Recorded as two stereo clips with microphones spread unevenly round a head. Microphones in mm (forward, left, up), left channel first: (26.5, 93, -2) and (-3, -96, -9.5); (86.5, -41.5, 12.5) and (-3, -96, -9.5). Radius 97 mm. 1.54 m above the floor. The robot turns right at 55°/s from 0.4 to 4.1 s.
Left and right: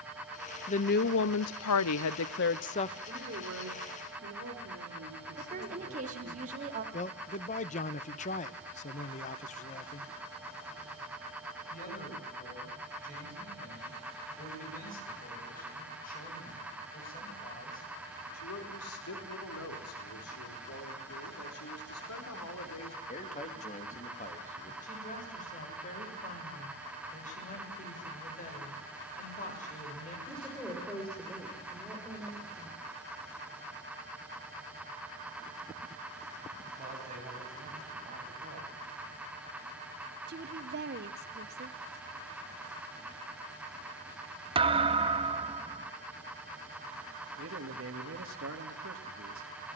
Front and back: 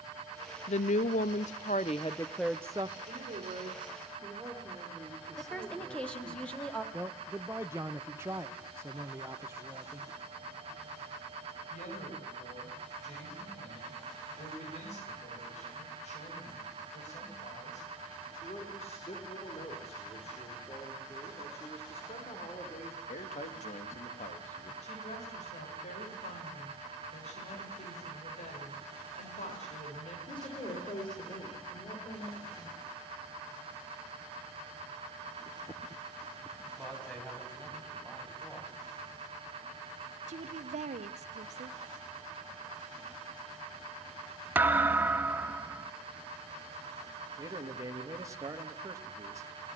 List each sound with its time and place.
0.7 s a woman speaking: 25° left, 0.7 m; by 3.0 s 150° left, 0.7 m
3.1 s a man speaking: 145° right, 5.5 m; by 6.4 s 90° right, 5.5 m
5.4 s a woman speaking: 50° right, 3.5 m
6.9 s a man speaking: 130° left, 0.9 m
11.7 s a man speaking: 35° left, 9 m
18.3 s a man speaking: 90° left, 4 m
23.1 s a man speaking: 25° left, 3 m
24.8 s a woman speaking: 30° left, 7 m
30.3 s a woman speaking: 5° right, 6 m
36.8 s a man speaking: 50° right, 8.5 m
40.3 s a woman speaking: 140° right, 1.1 m
44.5 s a thud: 70° right, 0.9 m
47.4 s a man speaking: 85° right, 2.0 m